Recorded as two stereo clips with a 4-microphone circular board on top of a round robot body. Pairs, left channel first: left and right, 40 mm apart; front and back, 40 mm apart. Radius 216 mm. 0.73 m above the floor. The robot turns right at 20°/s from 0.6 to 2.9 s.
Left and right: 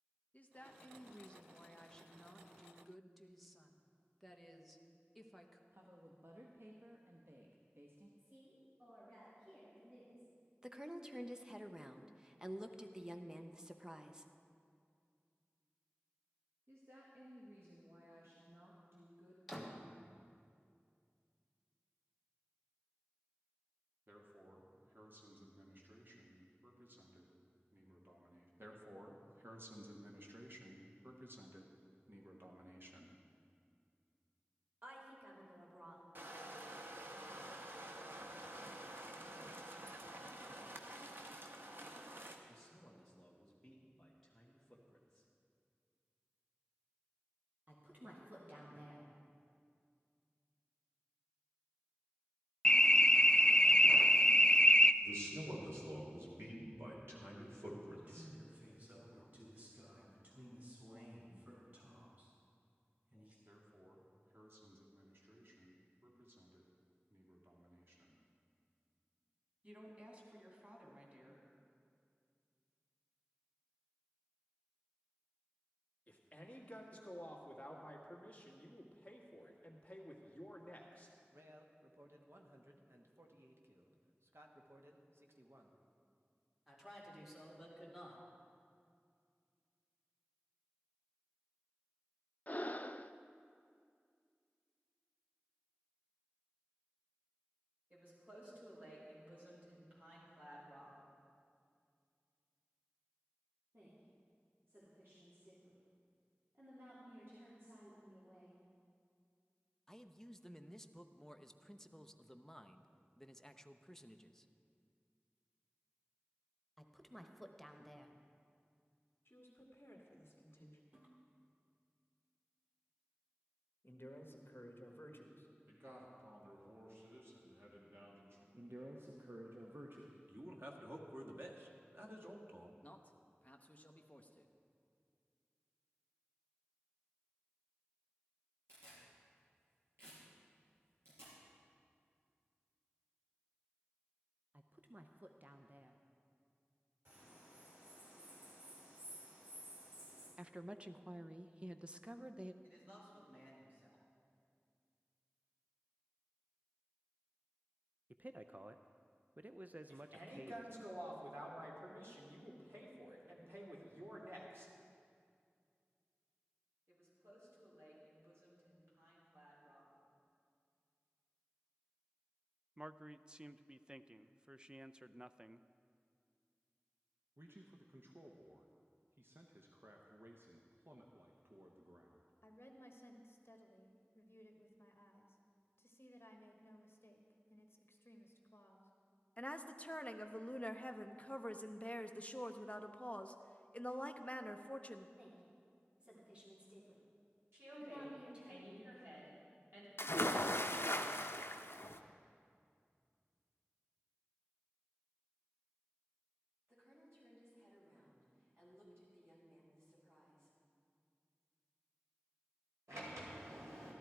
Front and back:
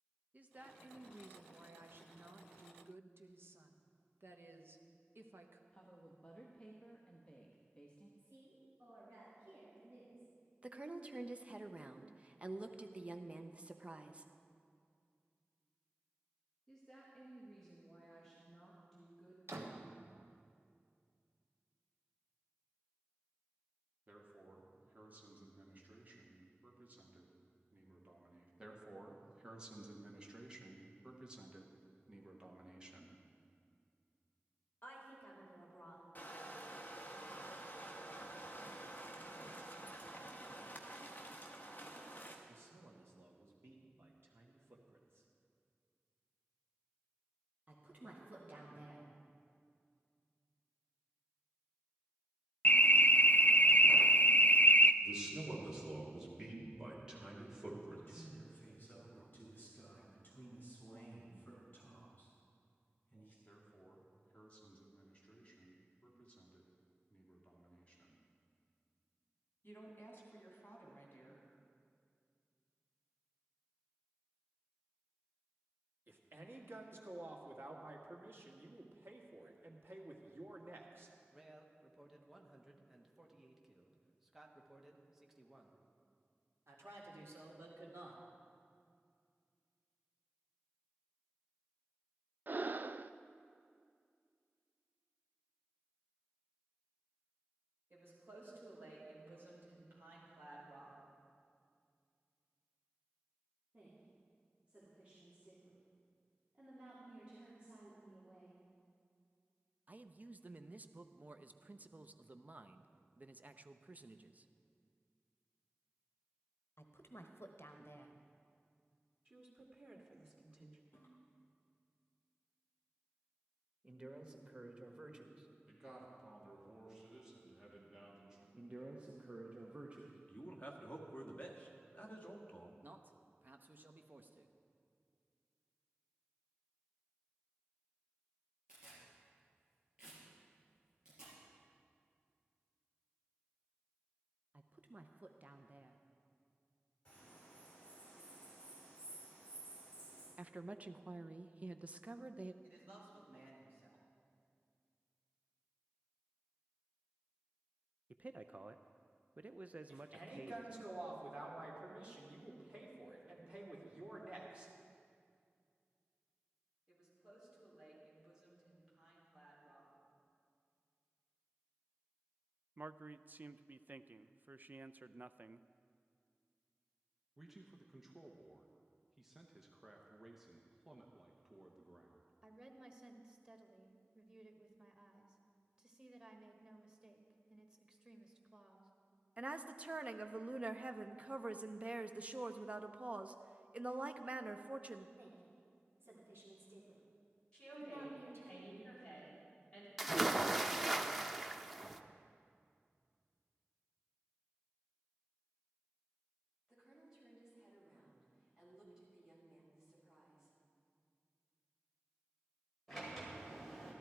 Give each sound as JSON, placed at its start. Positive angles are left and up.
{"t": 0.3, "sound": "a woman speaking", "azimuth_deg": 135, "distance_m": 1.3}
{"t": 5.7, "sound": "a woman speaking", "azimuth_deg": -65, "distance_m": 1.1}
{"t": 8.2, "sound": "a woman speaking", "azimuth_deg": -140, "distance_m": 4.5}
{"t": 10.6, "sound": "a woman speaking", "azimuth_deg": -150, "distance_m": 1.1}
{"t": 16.7, "sound": "a woman speaking", "azimuth_deg": -80, "distance_m": 1.7}
{"t": 19.5, "sound": "a door slam", "azimuth_deg": -175, "distance_m": 1.4}
{"t": 24.1, "sound": "a man speaking", "azimuth_deg": -130, "distance_m": 2.0}
{"t": 28.6, "sound": "a man speaking", "azimuth_deg": -110, "distance_m": 1.8}
{"t": 34.8, "sound": "a woman speaking", "azimuth_deg": -50, "distance_m": 3.0}
{"t": 36.1, "sound": "crushing", "azimuth_deg": -50, "distance_m": 0.7}
{"t": 42.5, "sound": "a man speaking", "azimuth_deg": 170, "distance_m": 1.5}
{"t": 47.7, "sound": "a woman speaking", "azimuth_deg": -130, "distance_m": 2.0}
{"t": 52.6, "sound": "an alarm", "azimuth_deg": 30, "distance_m": 0.7}
{"t": 55.0, "sound": "a man speaking", "azimuth_deg": -105, "distance_m": 3.0}
{"t": 57.9, "sound": "a man speaking", "azimuth_deg": -50, "distance_m": 6.0}
{"t": 63.5, "sound": "a man speaking", "azimuth_deg": -60, "distance_m": 2.5}
{"t": 69.6, "sound": "a woman speaking", "azimuth_deg": -40, "distance_m": 3.0}
{"t": 76.1, "sound": "a man speaking", "azimuth_deg": 150, "distance_m": 1.7}
{"t": 81.3, "sound": "a man speaking", "azimuth_deg": -95, "distance_m": 1.4}
{"t": 86.7, "sound": "a man speaking", "azimuth_deg": -175, "distance_m": 2.5}
{"t": 92.5, "sound": "breathing", "azimuth_deg": 140, "distance_m": 0.5}
{"t": 97.9, "sound": "a woman speaking", "azimuth_deg": -140, "distance_m": 4.5}
{"t": 103.7, "sound": "a woman speaking", "azimuth_deg": -115, "distance_m": 3.0}
{"t": 109.9, "sound": "a man speaking", "azimuth_deg": 165, "distance_m": 0.9}
{"t": 116.8, "sound": "a woman speaking", "azimuth_deg": 5, "distance_m": 1.0}
{"t": 119.2, "sound": "a woman speaking", "azimuth_deg": 125, "distance_m": 1.7}
{"t": 120.9, "sound": "a toilet flushing", "azimuth_deg": -40, "distance_m": 1.5}
{"t": 123.8, "sound": "a man speaking", "azimuth_deg": 120, "distance_m": 1.6}
{"t": 125.7, "sound": "a man speaking", "azimuth_deg": -105, "distance_m": 2.5}
{"t": 128.5, "sound": "a man speaking", "azimuth_deg": -115, "distance_m": 0.9}
{"t": 130.3, "sound": "a man speaking", "azimuth_deg": -60, "distance_m": 1.6}
{"t": 132.8, "sound": "a man speaking", "azimuth_deg": 140, "distance_m": 0.9}
{"t": 138.7, "sound": "tearing paper", "azimuth_deg": -110, "distance_m": 4.5}
{"t": 144.5, "sound": "a woman speaking", "azimuth_deg": -130, "distance_m": 0.7}
{"t": 147.1, "sound": "a bird", "azimuth_deg": -60, "distance_m": 5.5}
{"t": 150.4, "sound": "a woman speaking", "azimuth_deg": -140, "distance_m": 0.8}
{"t": 152.6, "sound": "a man speaking", "azimuth_deg": -135, "distance_m": 4.0}
{"t": 158.1, "sound": "a man speaking", "azimuth_deg": -130, "distance_m": 0.5}
{"t": 159.9, "sound": "a man speaking", "azimuth_deg": -115, "distance_m": 2.5}
{"t": 166.9, "sound": "a woman speaking", "azimuth_deg": -105, "distance_m": 3.5}
{"t": 172.8, "sound": "a man speaking", "azimuth_deg": -150, "distance_m": 0.6}
{"t": 177.4, "sound": "a man speaking", "azimuth_deg": -95, "distance_m": 1.0}
{"t": 182.4, "sound": "a woman speaking", "azimuth_deg": 115, "distance_m": 1.5}
{"t": 189.4, "sound": "a woman speaking", "azimuth_deg": 135, "distance_m": 0.8}
{"t": 195.2, "sound": "a woman speaking", "azimuth_deg": -155, "distance_m": 2.5}
{"t": 197.5, "sound": "a woman speaking", "azimuth_deg": -70, "distance_m": 5.0}
{"t": 200.0, "sound": "a splash", "azimuth_deg": 95, "distance_m": 0.8}
{"t": 206.7, "sound": "a woman speaking", "azimuth_deg": -100, "distance_m": 6.0}
{"t": 212.9, "sound": "a sliding door", "azimuth_deg": -85, "distance_m": 2.0}